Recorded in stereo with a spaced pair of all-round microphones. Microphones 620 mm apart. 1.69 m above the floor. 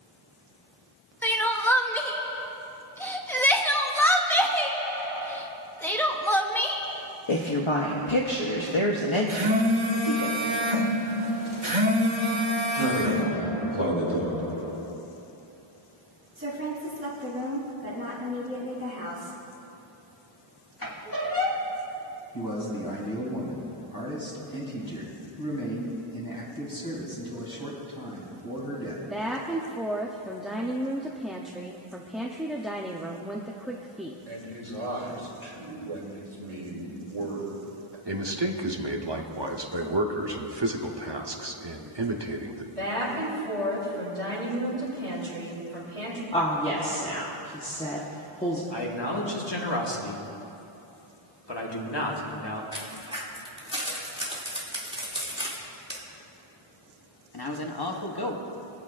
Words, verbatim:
They don't love me. They don't love me. They don't love me. If you're buying pictures, there's an entry. Sir Francis left the room, but not immediately the house. He was the ideal woman, artist and teacher, who remained in active service until a short time before her death. Back and forth from dining room to pantry, from pantry to dining room went the quick feet. And his eyes, when his meaning were. A mistake is made likewise by workers in physical tasks in imitating the. Back and forth from dining room to pantry, from pantry. Ah, yes, now, he said. Holds. I acknowledge his generosity, but I do not acknowledge. And I was an awful goat.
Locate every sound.
1.2 s crying: 5° left (ahead or behind), 0.7 m
7.3 s a woman speaking: 50° left (ahead or behind), 0.9 m
9.3 s a phone buzzing: 65° right (ahead or behind), 3 m
12.8 s a man speaking: 65° left (ahead or behind), 3.5 m
16.4 s a woman speaking: 20° right (ahead or behind), 3 m
20.8 s a squeak: 35° left (ahead or behind), 1.7 m
22.3 s a man speaking: 35° left (ahead or behind), 2.5 m
29.1 s a woman speaking: centre (ahead or behind), 0.6 m
34.3 s a man speaking: 70° right (ahead or behind), 3 m
38.1 s a man speaking: 40° right (ahead or behind), 1.0 m
42.8 s a woman speaking: 65° right (ahead or behind), 3 m
46.3 s a woman speaking: 10° left (ahead or behind), 1.1 m
48.7 s a man speaking: 40° left (ahead or behind), 1.4 m
52.7 s a crack: 10° right (ahead or behind), 1.8 m
57.3 s a man speaking: 35° left (ahead or behind), 1.0 m